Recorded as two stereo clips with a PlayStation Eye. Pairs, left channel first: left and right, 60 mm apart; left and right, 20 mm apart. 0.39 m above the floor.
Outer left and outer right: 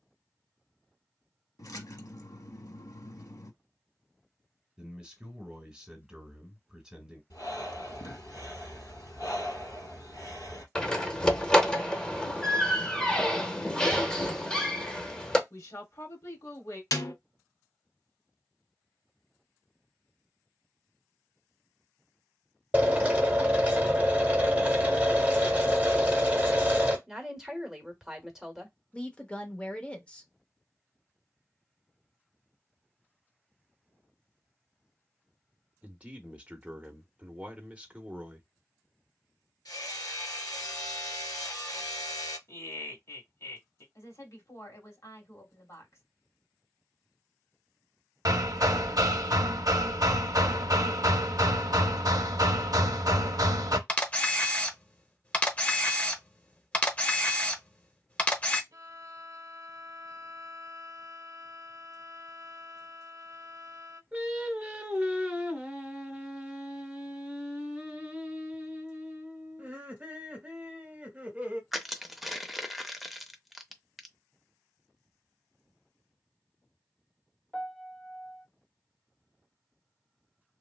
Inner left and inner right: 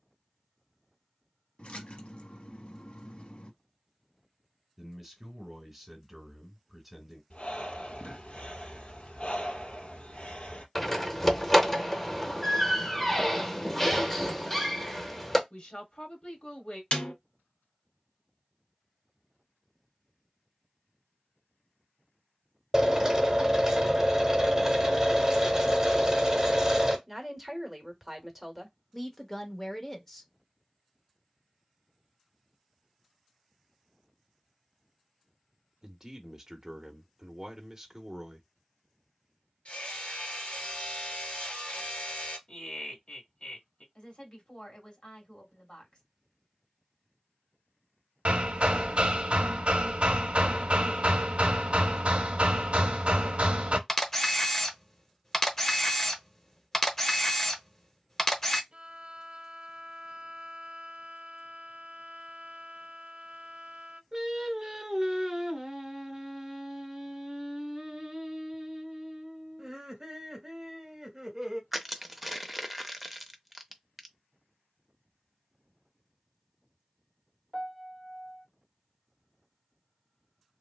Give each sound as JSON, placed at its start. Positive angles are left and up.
{"t": 1.6, "sound": "a splash", "side_deg": 75, "distance_m": 0.7}
{"t": 4.8, "sound": "a man speaking", "side_deg": -15, "distance_m": 1.7}
{"t": 7.3, "sound": "breathing", "side_deg": 75, "distance_m": 2.0}
{"t": 10.8, "sound": "a door slam", "side_deg": 15, "distance_m": 0.8}
{"t": 15.5, "sound": "a woman speaking", "side_deg": 60, "distance_m": 1.5}
{"t": 16.9, "sound": "a snare drum", "side_deg": 75, "distance_m": 1.0}
{"t": 22.7, "sound": "a drill", "side_deg": -25, "distance_m": 1.3}
{"t": 27.1, "sound": "a woman speaking", "side_deg": -5, "distance_m": 1.2}
{"t": 28.9, "sound": "a woman speaking", "side_deg": 20, "distance_m": 0.8}
{"t": 35.8, "sound": "a man speaking", "side_deg": -20, "distance_m": 0.8}
{"t": 39.6, "sound": "hammering", "side_deg": 85, "distance_m": 2.0}
{"t": 42.5, "sound": "laughter", "side_deg": 55, "distance_m": 1.9}
{"t": 44.0, "sound": "a woman speaking", "side_deg": 55, "distance_m": 1.9}
{"t": 48.2, "sound": "hammering", "side_deg": -80, "distance_m": 0.6}
{"t": 53.9, "sound": "a camera shutter", "side_deg": 20, "distance_m": 0.7}
{"t": 58.7, "sound": "a violin", "side_deg": -65, "distance_m": 0.6}
{"t": 64.1, "sound": "singing", "side_deg": -20, "distance_m": 1.6}
{"t": 69.6, "sound": "laughter", "side_deg": -25, "distance_m": 1.1}
{"t": 71.7, "sound": "crushing", "side_deg": 0, "distance_m": 0.5}
{"t": 77.5, "sound": "a piano", "side_deg": 15, "distance_m": 0.6}